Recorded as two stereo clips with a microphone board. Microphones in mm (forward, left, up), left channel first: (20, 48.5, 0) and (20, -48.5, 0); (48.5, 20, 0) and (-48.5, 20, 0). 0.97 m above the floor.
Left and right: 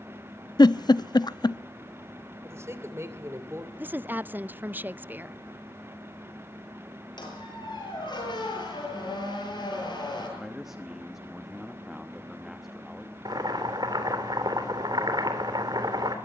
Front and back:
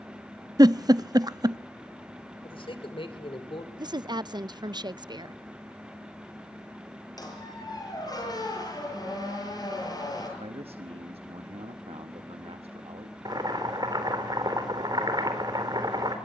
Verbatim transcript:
For the sake of making an important. This is absent from Shakespeare. Behind the scenes, working on a pound of her master Oliver.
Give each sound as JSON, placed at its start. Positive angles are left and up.
{"t": 0.6, "sound": "a giggle", "azimuth_deg": 130, "distance_m": 0.7}
{"t": 2.4, "sound": "a man speaking", "azimuth_deg": -25, "distance_m": 3.0}
{"t": 3.8, "sound": "a woman speaking", "azimuth_deg": -155, "distance_m": 0.5}
{"t": 7.2, "sound": "a squeak", "azimuth_deg": 50, "distance_m": 8.0}
{"t": 10.4, "sound": "a man speaking", "azimuth_deg": -175, "distance_m": 1.0}
{"t": 13.2, "sound": "boiling", "azimuth_deg": -135, "distance_m": 3.5}